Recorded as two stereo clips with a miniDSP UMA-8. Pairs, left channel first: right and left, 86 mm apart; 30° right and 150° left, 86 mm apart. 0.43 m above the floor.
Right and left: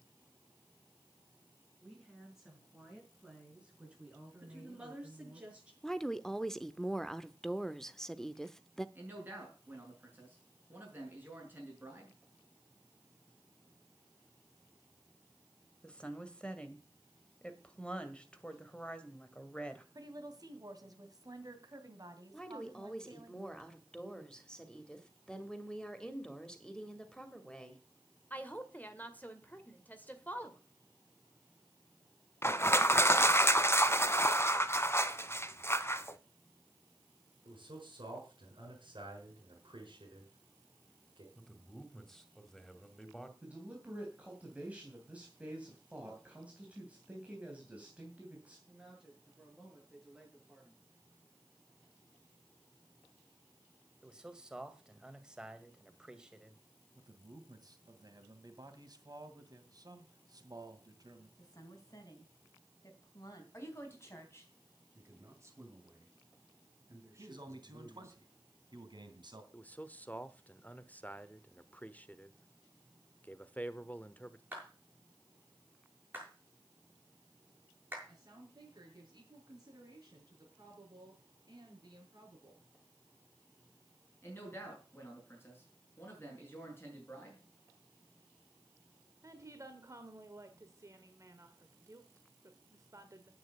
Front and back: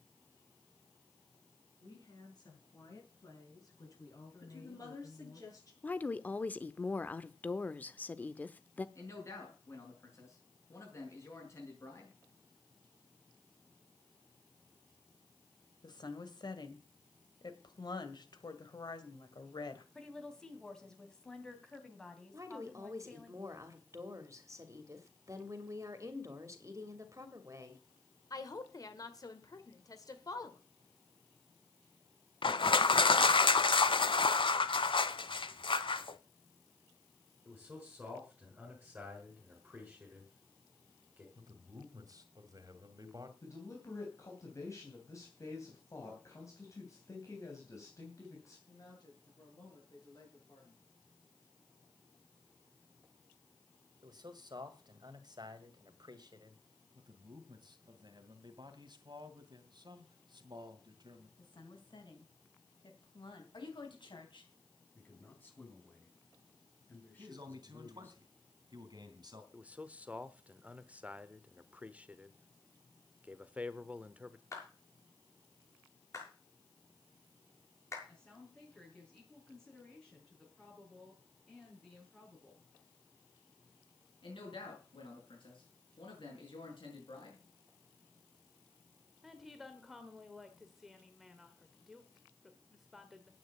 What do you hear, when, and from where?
1.8 s a woman speaking: 5° left, 7 m; by 5.4 s 25° left, 6 m
4.4 s a woman speaking: 15° left, 6.5 m
5.8 s a woman speaking: 15° right, 0.7 m
8.9 s a man speaking: 25° left, 6.5 m
15.8 s a woman speaking: 15° right, 2.0 m
19.9 s a woman speaking: 50° left, 2.5 m
22.3 s a woman speaking: 170° right, 2.5 m
28.3 s a woman speaking: 25° right, 1.9 m
32.4 s crushing: 30° right, 0.8 m
37.5 s a man speaking: 75° left, 6 m
41.4 s a man speaking: 175° right, 2.5 m
43.4 s a man speaking: 20° left, 3 m
48.7 s a man speaking: 5° left, 8 m
54.0 s a man speaking: 170° left, 2 m
57.0 s a man speaking: 125° left, 2.5 m
61.4 s a woman speaking: 45° right, 3.5 m
63.5 s a woman speaking: 35° right, 3.5 m
65.0 s a man speaking: 40° left, 4 m
67.2 s a man speaking: 115° left, 3 m
69.5 s a man speaking: 150° right, 0.9 m
74.5 s a clap: 25° left, 7 m
78.1 s a woman speaking: 50° left, 5.5 m
84.2 s a man speaking: 25° right, 6 m
89.2 s a woman speaking: 65° left, 1.5 m